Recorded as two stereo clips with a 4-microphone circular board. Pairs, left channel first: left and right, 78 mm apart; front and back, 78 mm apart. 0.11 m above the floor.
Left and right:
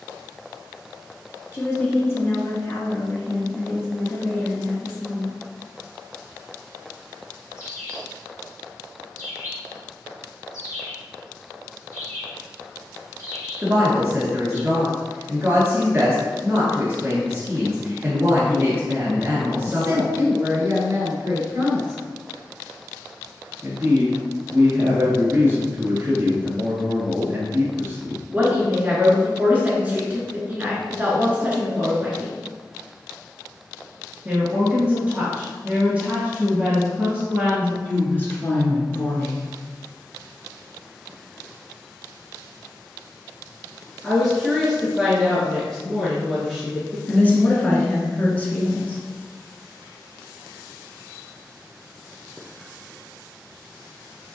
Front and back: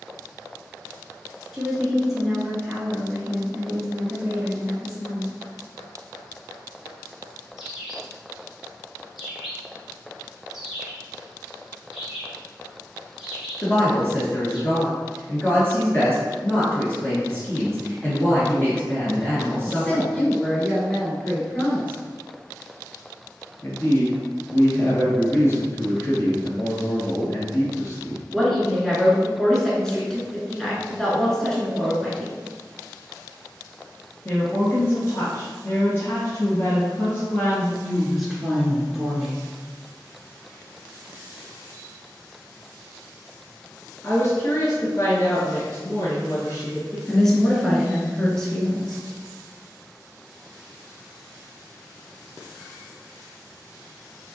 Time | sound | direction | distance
1.5 | a woman speaking | 95° left | 1.2 m
7.6 | a bird | 95° left | 1.5 m
13.6 | a woman speaking | 45° right | 1.6 m
19.6 | a woman speaking | 65° right | 2 m
23.6 | a man speaking | 35° right | 1.9 m
28.3 | a woman speaking | 70° right | 1.2 m
34.2 | a woman speaking | 30° right | 1.5 m
37.8 | a woman speaking | 95° left | 1.8 m
44.0 | a woman speaking | straight ahead | 1.5 m
47.1 | a woman speaking | 70° left | 1.3 m